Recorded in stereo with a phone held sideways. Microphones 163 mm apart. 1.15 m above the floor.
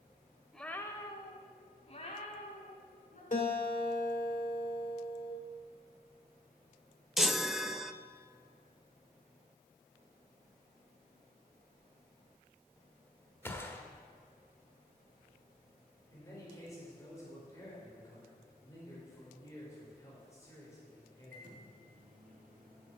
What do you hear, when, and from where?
0.5 s a cat meowing: centre (ahead or behind), 1.0 m; by 3.2 s 50° left (ahead or behind), 3 m
3.3 s a guitar: 50° left (ahead or behind), 1.8 m
7.2 s a chime: centre (ahead or behind), 0.5 m
13.4 s a gunshot: 15° left (ahead or behind), 1.5 m
16.1 s a man speaking: 20° left (ahead or behind), 5 m
21.3 s a microwave: 55° right (ahead or behind), 2 m